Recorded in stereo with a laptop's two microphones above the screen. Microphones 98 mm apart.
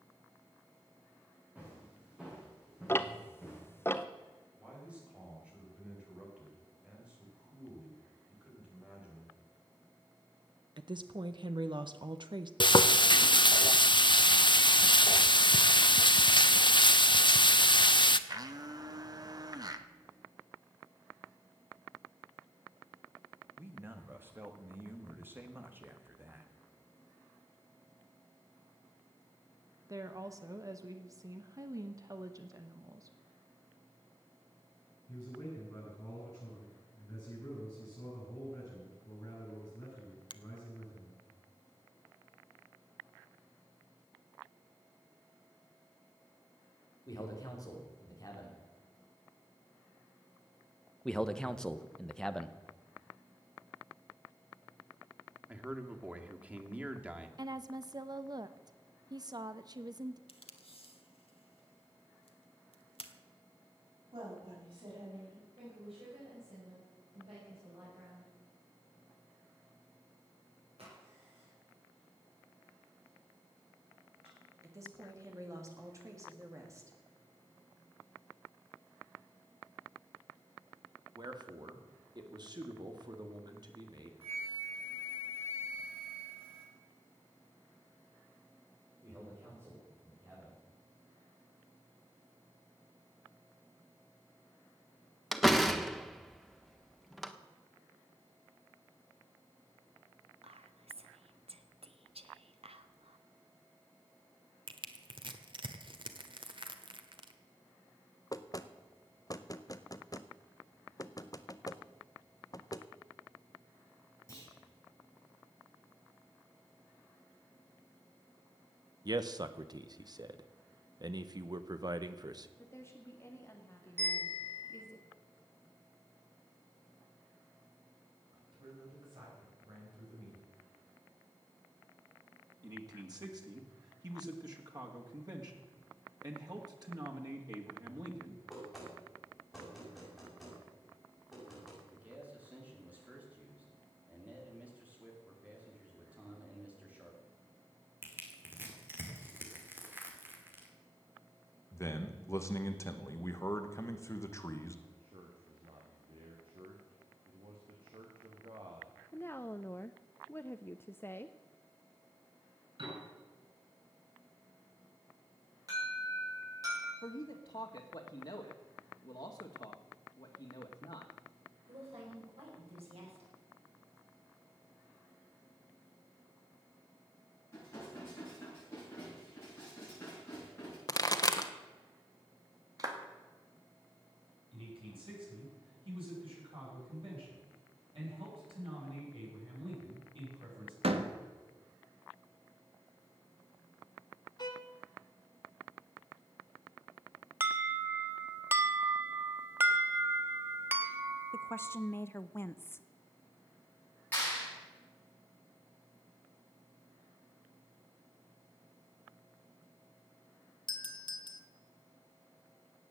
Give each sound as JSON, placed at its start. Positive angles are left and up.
{"t": 1.6, "sound": "footsteps", "side_deg": -15, "distance_m": 5.0}
{"t": 2.9, "sound": "ticking", "side_deg": 25, "distance_m": 0.7}
{"t": 4.6, "sound": "a man speaking", "side_deg": -10, "distance_m": 4.5}
{"t": 10.8, "sound": "a woman speaking", "side_deg": -50, "distance_m": 0.8}
{"t": 12.6, "sound": "frying", "side_deg": 50, "distance_m": 0.6}
{"t": 18.3, "sound": "a blender", "side_deg": -40, "distance_m": 1.0}
{"t": 23.6, "sound": "a man speaking", "side_deg": -20, "distance_m": 1.3}
{"t": 29.9, "sound": "a woman speaking", "side_deg": -35, "distance_m": 0.8}
{"t": 35.1, "sound": "a man speaking", "side_deg": 35, "distance_m": 8.0}
{"t": 40.3, "sound": "a finger snap", "side_deg": 55, "distance_m": 0.7}
{"t": 47.1, "sound": "a man speaking", "side_deg": 35, "distance_m": 3.0}
{"t": 51.0, "sound": "a man speaking", "side_deg": 5, "distance_m": 0.7}
{"t": 55.5, "sound": "a man speaking", "side_deg": -15, "distance_m": 1.8}
{"t": 57.4, "sound": "a woman speaking", "side_deg": -45, "distance_m": 1.0}
{"t": 60.3, "sound": "tape being pulled", "side_deg": 75, "distance_m": 1.3}
{"t": 64.1, "sound": "a woman speaking", "side_deg": -70, "distance_m": 8.5}
{"t": 65.6, "sound": "a woman speaking", "side_deg": -70, "distance_m": 5.0}
{"t": 70.8, "sound": "a crack", "side_deg": -80, "distance_m": 8.5}
{"t": 74.6, "sound": "a woman speaking", "side_deg": -30, "distance_m": 2.0}
{"t": 81.2, "sound": "a man speaking", "side_deg": -45, "distance_m": 1.8}
{"t": 84.2, "sound": "a flute", "side_deg": -70, "distance_m": 5.0}
{"t": 89.0, "sound": "a man speaking", "side_deg": -30, "distance_m": 4.0}
{"t": 95.3, "sound": "a door slam", "side_deg": 0, "distance_m": 1.2}
{"t": 100.4, "sound": "whispering", "side_deg": -80, "distance_m": 1.3}
{"t": 104.7, "sound": "crushing", "side_deg": -55, "distance_m": 1.4}
{"t": 108.3, "sound": "knocking", "side_deg": 35, "distance_m": 0.6}
{"t": 114.3, "sound": "a clunk", "side_deg": 30, "distance_m": 4.5}
{"t": 119.0, "sound": "a man speaking", "side_deg": -45, "distance_m": 0.9}
{"t": 122.6, "sound": "a woman speaking", "side_deg": 25, "distance_m": 2.0}
{"t": 124.0, "sound": "a bell", "side_deg": 20, "distance_m": 5.5}
{"t": 128.3, "sound": "a man speaking", "side_deg": -55, "distance_m": 5.5}
{"t": 132.6, "sound": "a man speaking", "side_deg": -40, "distance_m": 2.5}
{"t": 138.5, "sound": "knocking", "side_deg": 0, "distance_m": 6.5}
{"t": 141.9, "sound": "a man speaking", "side_deg": -15, "distance_m": 3.0}
{"t": 148.0, "sound": "crushing", "side_deg": -20, "distance_m": 2.0}
{"t": 151.7, "sound": "a man speaking", "side_deg": 30, "distance_m": 1.2}
{"t": 154.8, "sound": "a man speaking", "side_deg": -60, "distance_m": 1.7}
{"t": 159.1, "sound": "a woman speaking", "side_deg": 25, "distance_m": 0.6}
{"t": 162.8, "sound": "a piano", "side_deg": -60, "distance_m": 9.5}
{"t": 165.7, "sound": "an alarm", "side_deg": -35, "distance_m": 5.5}
{"t": 167.0, "sound": "a man speaking", "side_deg": 55, "distance_m": 1.5}
{"t": 171.7, "sound": "a woman speaking", "side_deg": -80, "distance_m": 6.5}
{"t": 177.5, "sound": "dishes clattering", "side_deg": 30, "distance_m": 7.5}
{"t": 180.9, "sound": "a pop", "side_deg": 40, "distance_m": 1.2}
{"t": 182.8, "sound": "a clap", "side_deg": -40, "distance_m": 1.4}
{"t": 184.5, "sound": "a man speaking", "side_deg": -65, "distance_m": 8.5}
{"t": 190.8, "sound": "a door slam", "side_deg": -80, "distance_m": 1.3}
{"t": 194.4, "sound": "a violin", "side_deg": 45, "distance_m": 1.1}
{"t": 197.4, "sound": "an alarm", "side_deg": -20, "distance_m": 0.9}
{"t": 201.3, "sound": "a woman speaking", "side_deg": 25, "distance_m": 0.5}
{"t": 204.1, "sound": "a clap", "side_deg": 20, "distance_m": 7.5}
{"t": 210.7, "sound": "a doorbell", "side_deg": 50, "distance_m": 1.4}